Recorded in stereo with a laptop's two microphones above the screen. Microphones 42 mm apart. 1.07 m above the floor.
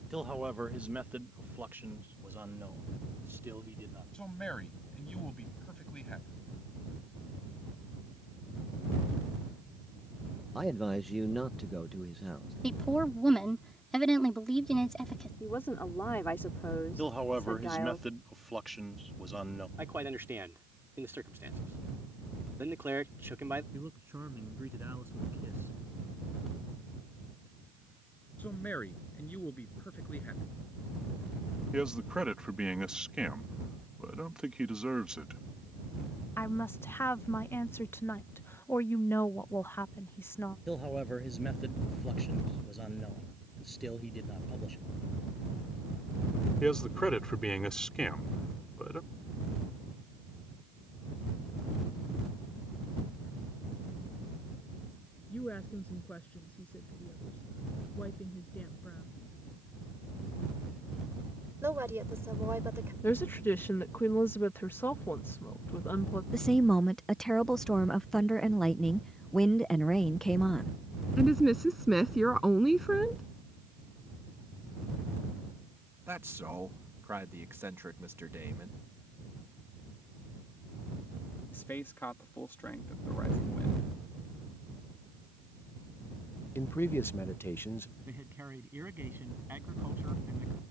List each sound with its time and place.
0.1 s a man speaking: 10° right (ahead or behind); by 4.0 s 80° right
4.1 s a man speaking: 20° left (ahead or behind)
10.6 s a man speaking: centre (ahead or behind)
12.6 s a woman speaking: 10° left (ahead or behind)
15.4 s a woman speaking: 60° left (ahead or behind)
17.0 s a man speaking: centre (ahead or behind)
19.8 s a man speaking: 70° right (ahead or behind)
23.7 s a man speaking: 70° right (ahead or behind)
28.4 s a man speaking: 45° left (ahead or behind)
31.7 s a man speaking: 20° right (ahead or behind)
36.4 s a woman speaking: 65° left (ahead or behind)
40.7 s a man speaking: 5° left (ahead or behind)
46.6 s a man speaking: 15° left (ahead or behind)
55.3 s a woman speaking: 35° left (ahead or behind)
61.6 s a woman speaking: 85° right
63.0 s a woman speaking: 60° left (ahead or behind)
66.3 s a woman speaking: 10° left (ahead or behind)
71.2 s a woman speaking: centre (ahead or behind)
76.1 s a man speaking: 70° right (ahead or behind)
81.5 s a man speaking: 60° left (ahead or behind)
86.5 s a man speaking: 65° left (ahead or behind)
88.1 s a man speaking: 60° right (ahead or behind)